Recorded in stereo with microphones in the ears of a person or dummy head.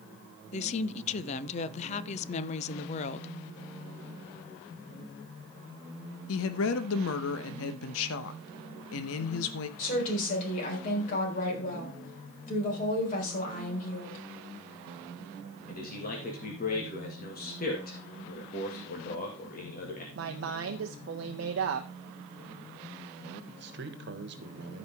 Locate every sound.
0.5 s a woman speaking: 35° left (ahead or behind), 0.6 m
6.3 s a woman speaking: 80° left, 0.8 m
9.8 s a woman speaking: 45° left (ahead or behind), 4 m
15.7 s a man speaking: 45° left (ahead or behind), 1.7 m
20.1 s a woman speaking: 70° right (ahead or behind), 0.7 m
23.6 s a man speaking: 60° right (ahead or behind), 1.3 m